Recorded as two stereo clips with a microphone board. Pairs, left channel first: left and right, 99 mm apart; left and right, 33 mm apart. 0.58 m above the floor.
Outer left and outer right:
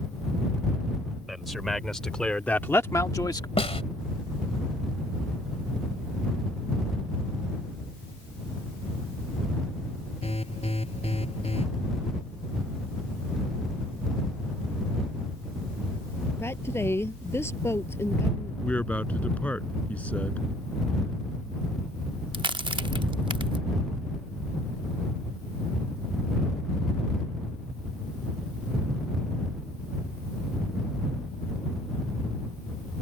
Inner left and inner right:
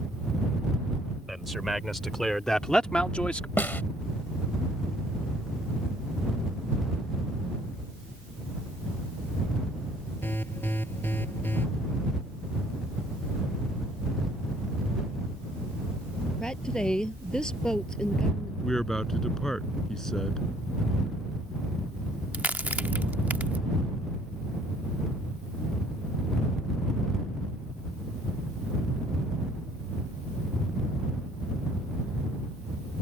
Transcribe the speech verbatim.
Then Sir Magnus declared that let Mountjoy's... Right today, this boat in the government... We're about to depart, he said.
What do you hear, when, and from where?
1.3 s a man speaking: centre (ahead or behind); by 3.5 s 40° left (ahead or behind)
3.6 s a snare drum: 75° left (ahead or behind)
10.2 s an alarm: 85° left
16.4 s a woman speaking: 25° left (ahead or behind)
18.6 s a man speaking: 15° left (ahead or behind)
22.3 s a crack: 50° right (ahead or behind)